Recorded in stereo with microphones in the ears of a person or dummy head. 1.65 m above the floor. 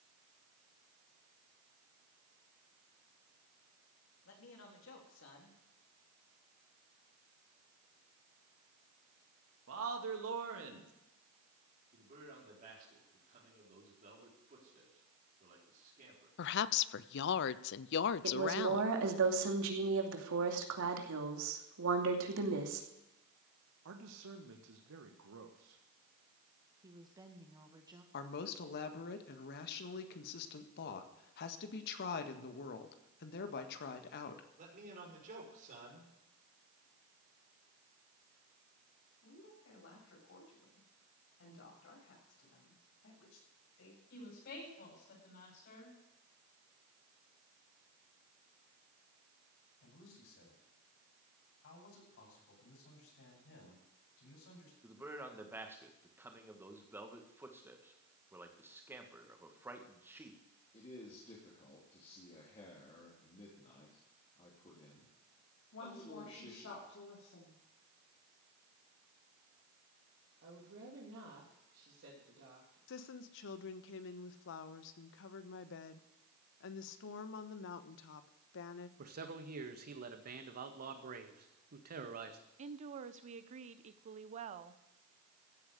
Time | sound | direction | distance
4.2 | a man speaking | 75° left (ahead or behind) | 3.5 m
9.7 | a man speaking | 80° right | 2.5 m
11.9 | a man speaking | 45° right (ahead or behind) | 3.5 m
16.4 | a woman speaking | 65° left (ahead or behind) | 0.7 m
18.2 | a woman speaking | 75° right (ahead or behind) | 2.5 m
23.9 | a man speaking | 75° right (ahead or behind) | 1.4 m
26.8 | a woman speaking | 20° right (ahead or behind) | 1.6 m
28.1 | a man speaking | 60° left (ahead or behind) | 1.6 m
34.6 | a man speaking | 45° right (ahead or behind) | 5.5 m
39.2 | a woman speaking | 85° left | 7 m
44.1 | a woman speaking | 60° left (ahead or behind) | 9.5 m
49.8 | a man speaking | 85° left | 9 m
54.8 | a man speaking | 10° right (ahead or behind) | 2 m
60.7 | a man speaking | 35° left (ahead or behind) | 3 m
65.7 | a woman speaking | 80° left | 3.5 m
70.4 | a woman speaking | 70° right (ahead or behind) | 3 m
72.9 | a woman speaking | 70° left (ahead or behind) | 1.1 m
79.0 | a man speaking | 50° right (ahead or behind) | 1.7 m
82.6 | a woman speaking | 35° right (ahead or behind) | 0.7 m